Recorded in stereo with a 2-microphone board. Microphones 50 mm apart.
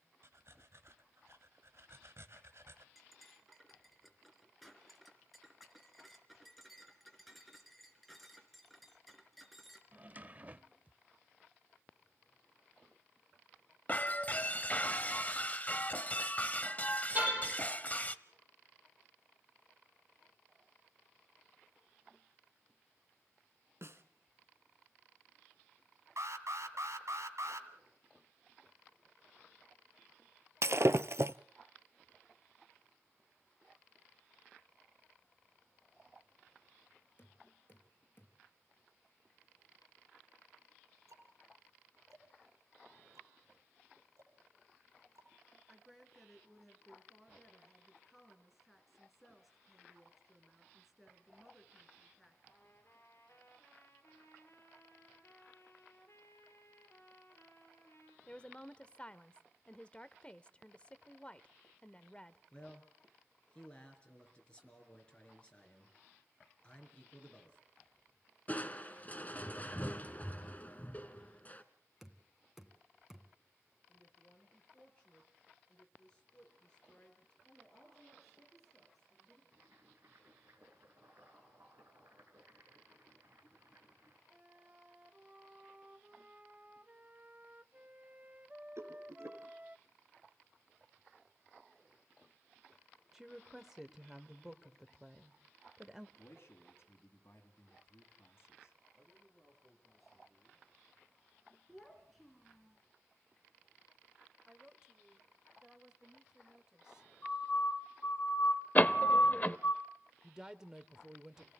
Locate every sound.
0.2 s breathing: 60° right (ahead or behind), 1.3 m
3.0 s cutlery clinking: centre (ahead or behind), 3.5 m
9.9 s a drawer: 35° right (ahead or behind), 0.5 m
13.9 s breaking glass: 30° left (ahead or behind), 0.9 m
17.1 s a car horn: 30° right (ahead or behind), 6.5 m
23.8 s a snare drum: 60° right (ahead or behind), 1.6 m
26.2 s an alarm: 70° right (ahead or behind), 2 m
30.6 s breaking glass: 60° right (ahead or behind), 0.6 m
37.2 s knocking: 40° left (ahead or behind), 4.5 m
41.1 s ticking: 80° right, 8 m
45.7 s a woman speaking: 5° right (ahead or behind), 4.5 m
52.5 s a trumpet: 55° left (ahead or behind), 4 m
58.3 s a woman speaking: 20° left (ahead or behind), 0.8 m
62.5 s a man speaking: 20° left (ahead or behind), 5.5 m
68.5 s crushing: 30° left (ahead or behind), 1.5 m
72.0 s knocking: 5° right (ahead or behind), 2 m
73.9 s a woman speaking: 15° left (ahead or behind), 7 m
77.5 s a woman speaking: centre (ahead or behind), 9 m
79.5 s boiling: 55° right (ahead or behind), 6 m
84.3 s a flute: 30° right (ahead or behind), 0.8 m
88.8 s a rattle: 60° right (ahead or behind), 3.5 m
93.1 s a woman speaking: 5° right (ahead or behind), 1.2 m
96.2 s a man speaking: 50° left (ahead or behind), 3.5 m
98.9 s a man speaking: 5° right (ahead or behind), 7 m
101.7 s a child speaking: centre (ahead or behind), 3 m
104.5 s a woman speaking: 15° right (ahead or behind), 1.8 m
107.2 s a siren: 45° left (ahead or behind), 6.5 m
108.8 s a door slam: 35° left (ahead or behind), 0.9 m
110.2 s a man speaking: 10° right (ahead or behind), 0.9 m